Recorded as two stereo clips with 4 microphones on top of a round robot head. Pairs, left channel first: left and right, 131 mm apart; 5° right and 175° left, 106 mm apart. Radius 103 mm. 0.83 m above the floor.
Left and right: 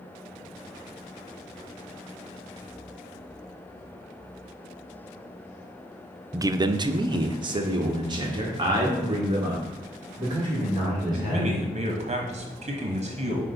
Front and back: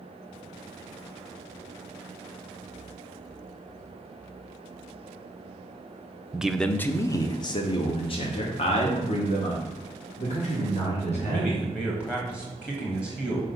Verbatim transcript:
Give them to me, said the old enchanter. I will bring them up. The countryman nodded his head. Maybe he made a practice of kicking his heel.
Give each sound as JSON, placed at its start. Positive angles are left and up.
{"t": 6.3, "sound": "a man speaking", "azimuth_deg": -120, "distance_m": 0.5}
{"t": 11.1, "sound": "a man speaking", "azimuth_deg": -70, "distance_m": 1.4}